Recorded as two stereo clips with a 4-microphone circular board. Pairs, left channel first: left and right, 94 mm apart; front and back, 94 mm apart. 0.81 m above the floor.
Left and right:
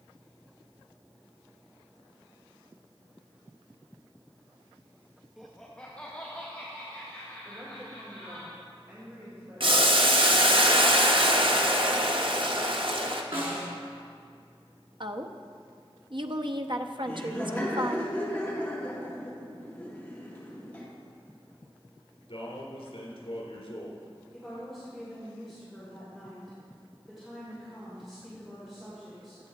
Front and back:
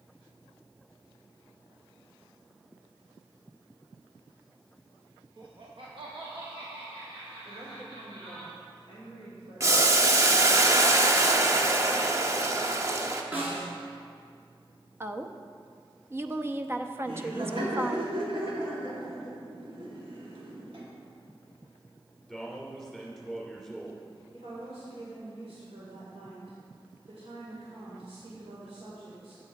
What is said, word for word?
Oh? You believe that effrontery has been fine? Dawn was then twelve years old. If I was to be of any use to her that night, the time had come to speak of other subjects.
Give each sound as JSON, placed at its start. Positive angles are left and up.
{"t": 5.4, "sound": "laughter", "azimuth_deg": 180, "distance_m": 0.7}
{"t": 7.5, "sound": "a woman speaking", "azimuth_deg": -145, "distance_m": 2.5}
{"t": 9.6, "sound": "boiling", "azimuth_deg": -120, "distance_m": 0.9}
{"t": 13.3, "sound": "a snare drum", "azimuth_deg": -110, "distance_m": 3.0}
{"t": 15.0, "sound": "a woman speaking", "azimuth_deg": -115, "distance_m": 0.6}
{"t": 17.1, "sound": "laughter", "azimuth_deg": 165, "distance_m": 2.0}
{"t": 22.3, "sound": "a man speaking", "azimuth_deg": 95, "distance_m": 3.0}
{"t": 24.3, "sound": "a woman speaking", "azimuth_deg": 180, "distance_m": 2.5}